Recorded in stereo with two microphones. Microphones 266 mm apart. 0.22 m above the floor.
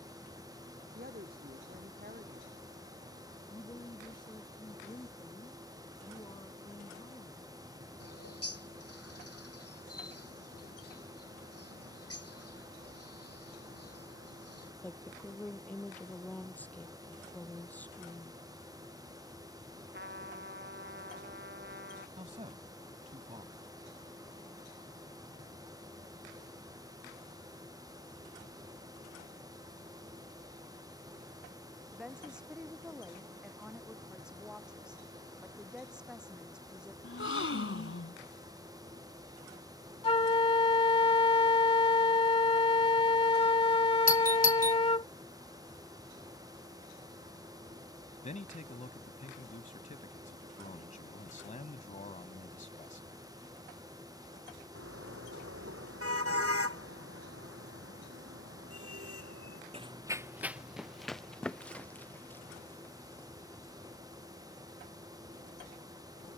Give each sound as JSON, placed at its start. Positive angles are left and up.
{"t": 0.9, "sound": "a woman speaking", "side_deg": -35}
{"t": 3.5, "sound": "a woman speaking", "side_deg": 15}
{"t": 8.0, "sound": "a bird", "side_deg": 65}
{"t": 14.8, "sound": "a woman speaking", "side_deg": 5}
{"t": 19.9, "sound": "a trumpet", "side_deg": -40}
{"t": 22.2, "sound": "a man speaking", "side_deg": -25}
{"t": 31.9, "sound": "a woman speaking", "side_deg": -5}
{"t": 37.0, "sound": "a gasp", "side_deg": 55}
{"t": 40.0, "sound": "a flute", "side_deg": 20}
{"t": 44.1, "sound": "a doorbell", "side_deg": 30}
{"t": 48.2, "sound": "a man speaking", "side_deg": 30}
{"t": 54.8, "sound": "a car horn", "side_deg": -60}
{"t": 59.7, "sound": "running footsteps", "side_deg": -20}